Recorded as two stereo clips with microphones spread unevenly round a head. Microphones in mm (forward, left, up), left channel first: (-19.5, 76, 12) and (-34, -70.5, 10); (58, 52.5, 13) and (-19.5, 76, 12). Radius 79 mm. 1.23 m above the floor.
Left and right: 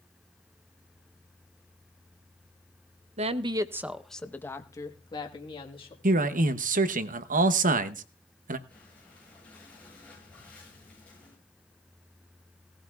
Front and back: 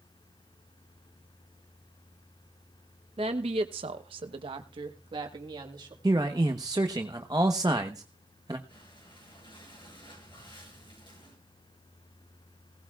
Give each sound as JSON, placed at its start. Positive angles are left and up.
{"t": 3.2, "sound": "a woman speaking", "azimuth_deg": -140, "distance_m": 0.8}
{"t": 6.0, "sound": "a man speaking", "azimuth_deg": -130, "distance_m": 1.0}
{"t": 8.7, "sound": "breathing", "azimuth_deg": 0, "distance_m": 9.0}